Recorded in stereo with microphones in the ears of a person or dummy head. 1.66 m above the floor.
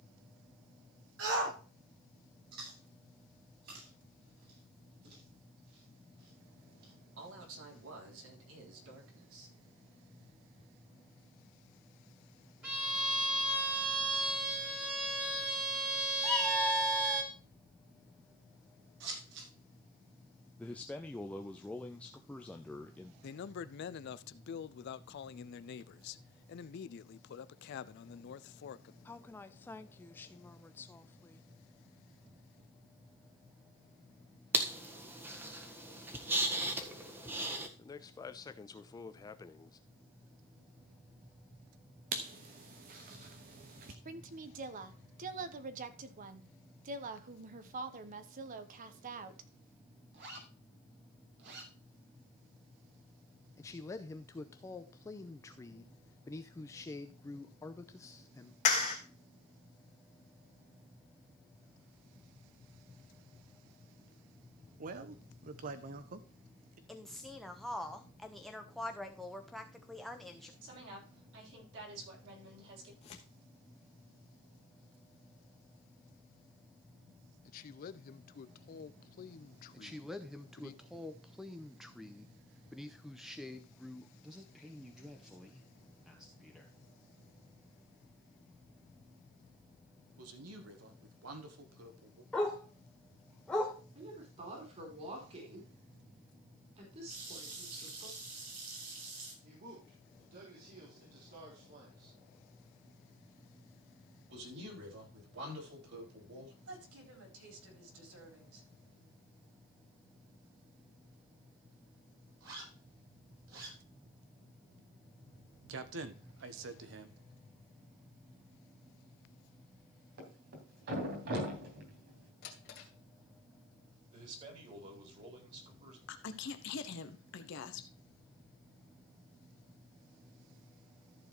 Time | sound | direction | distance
1.2 | a shout | 85° right | 7 m
2.5 | chewing | 60° right (ahead or behind) | 5.5 m
7.2 | a man speaking | 80° right | 3.5 m
12.6 | a violin | 5° right (ahead or behind) | 2 m
16.2 | a cat meowing | 5° left (ahead or behind) | 1.0 m
19.0 | scissors | 70° right (ahead or behind) | 4 m
20.6 | a man speaking | 5° left (ahead or behind) | 0.5 m
23.2 | a man speaking | 60° left (ahead or behind) | 0.5 m
29.1 | a woman speaking | 15° left (ahead or behind) | 0.8 m
34.5 | writing | 10° right (ahead or behind) | 1.5 m
37.8 | a man speaking | 25° left (ahead or behind) | 0.8 m
42.1 | writing | 40° right (ahead or behind) | 1.1 m
44.0 | a woman speaking | 50° right (ahead or behind) | 1.2 m
50.1 | a zipper | 65° right (ahead or behind) | 3 m
53.6 | a man speaking | 15° left (ahead or behind) | 0.7 m
58.6 | a clap | 40° left (ahead or behind) | 1.4 m
64.8 | a man speaking | 40° right (ahead or behind) | 0.9 m
66.9 | a woman speaking | centre (ahead or behind) | 1.2 m
70.6 | a woman speaking | 75° right (ahead or behind) | 6.5 m
73.0 | tearing paper | 35° left (ahead or behind) | 1.2 m
77.5 | a man speaking | 50° left (ahead or behind) | 0.7 m
79.7 | a man speaking | centre (ahead or behind) | 0.8 m
84.2 | a man speaking | centre (ahead or behind) | 1.2 m
90.2 | a man speaking | 85° right | 1.9 m
92.3 | a dog barking | 10° left (ahead or behind) | 1.6 m
94.0 | a woman speaking | 40° right (ahead or behind) | 4 m
97.1 | a running tap | 50° right (ahead or behind) | 6.5 m
99.4 | a man speaking | 55° right (ahead or behind) | 3.5 m
104.3 | a man speaking | 70° right (ahead or behind) | 8.5 m
106.7 | a woman speaking | 85° right | 4 m
112.4 | a zipper | 80° right | 6 m
115.7 | a man speaking | 70° right (ahead or behind) | 1.1 m
120.2 | a thud | 60° right (ahead or behind) | 3 m
122.4 | a drawer | 60° left (ahead or behind) | 2.5 m
124.1 | a man speaking | 40° right (ahead or behind) | 3.5 m
126.1 | a woman speaking | 60° left (ahead or behind) | 1.1 m